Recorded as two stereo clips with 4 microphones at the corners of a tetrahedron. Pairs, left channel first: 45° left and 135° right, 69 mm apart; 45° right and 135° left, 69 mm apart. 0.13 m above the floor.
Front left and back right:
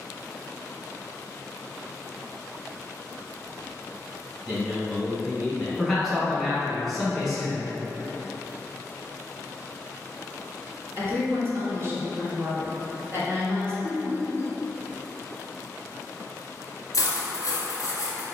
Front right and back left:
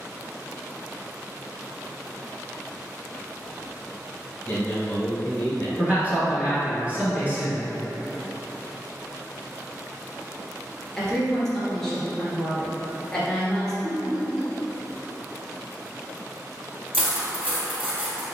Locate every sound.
4.5 s a man speaking: 95° right, 1.7 m
5.8 s a man speaking: 135° left, 1.4 m
11.0 s a woman speaking: 125° right, 1.4 m
13.8 s laughter: 80° left, 1.6 m
16.9 s cutlery clinking: 65° left, 1.2 m